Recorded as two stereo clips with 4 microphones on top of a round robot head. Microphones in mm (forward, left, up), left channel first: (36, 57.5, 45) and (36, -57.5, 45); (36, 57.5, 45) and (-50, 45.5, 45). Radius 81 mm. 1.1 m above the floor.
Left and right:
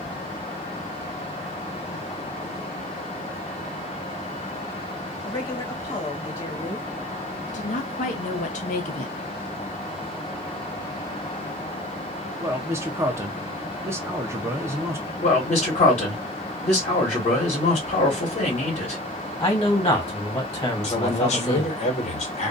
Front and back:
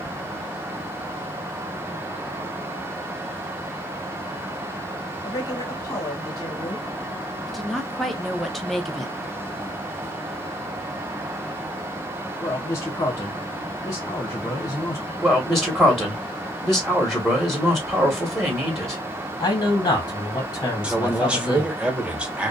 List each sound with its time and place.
5.2 s a man speaking: 40° left, 1.2 m
7.5 s a woman speaking: 95° left, 0.8 m
12.4 s a man speaking: 35° right, 0.6 m
15.2 s a man speaking: 105° left, 1.3 m
19.4 s a man speaking: 45° left, 1.4 m
20.8 s a man speaking: 110° left, 1.3 m